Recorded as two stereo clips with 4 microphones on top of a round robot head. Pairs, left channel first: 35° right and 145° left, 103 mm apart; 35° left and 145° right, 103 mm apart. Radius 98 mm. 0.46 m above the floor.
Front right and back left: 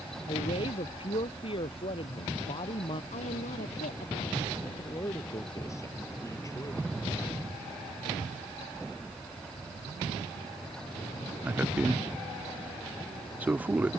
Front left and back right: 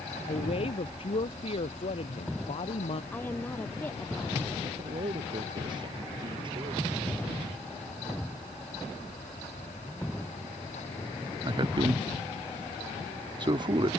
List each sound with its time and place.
0.3 s a woman speaking: 5° left
3.1 s a woman speaking: 35° right
4.6 s a man speaking: 100° right
11.4 s a man speaking: 150° right